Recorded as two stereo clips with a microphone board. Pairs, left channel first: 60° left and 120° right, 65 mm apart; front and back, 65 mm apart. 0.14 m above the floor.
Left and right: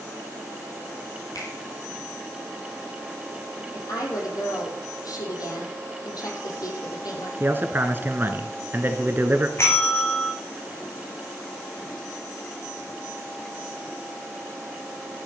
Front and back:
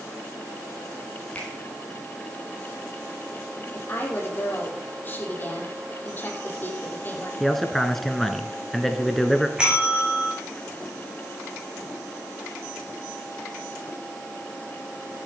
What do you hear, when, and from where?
1.4 s a finger snap: 65° left, 3.5 m
3.7 s a woman speaking: 60° left, 5.5 m
7.4 s a man speaking: 85° right, 1.4 m
9.6 s a bell: 105° left, 4.5 m